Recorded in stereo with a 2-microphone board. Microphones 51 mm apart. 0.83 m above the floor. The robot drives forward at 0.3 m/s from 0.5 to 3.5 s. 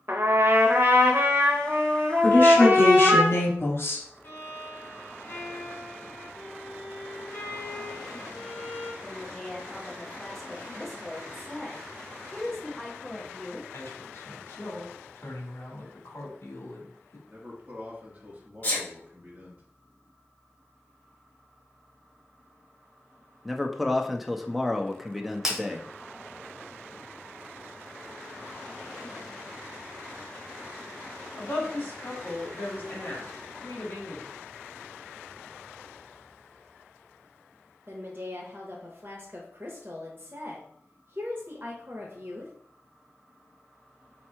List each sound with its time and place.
0.1 s a trumpet: 55° right (ahead or behind), 0.7 m; by 3.2 s 30° right (ahead or behind), 1.1 m
2.2 s a woman speaking: 50° left (ahead or behind), 1.6 m; by 4.1 s 60° left (ahead or behind), 1.4 m
4.2 s a violin: 55° left (ahead or behind), 1.3 m
9.0 s a woman speaking: centre (ahead or behind), 1.1 m
13.7 s a man speaking: 65° left (ahead or behind), 1.4 m
17.3 s a man speaking: 30° right (ahead or behind), 1.2 m
18.6 s a sneeze: 30° left (ahead or behind), 2 m
23.4 s a man speaking: 5° right (ahead or behind), 0.5 m
25.4 s breaking glass: 10° right (ahead or behind), 0.9 m
31.4 s a woman speaking: 45° left (ahead or behind), 1.7 m
37.9 s a woman speaking: 45° right (ahead or behind), 0.8 m